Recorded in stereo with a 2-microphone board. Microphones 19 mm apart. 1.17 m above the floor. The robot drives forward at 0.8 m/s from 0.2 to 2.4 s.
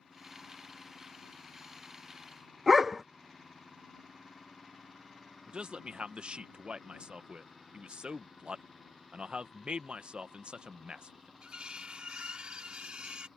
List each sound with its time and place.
2.7 s a dog barking: 15° right (ahead or behind)
5.5 s a man speaking: 65° right (ahead or behind)
11.4 s cutlery clinking: 70° right (ahead or behind)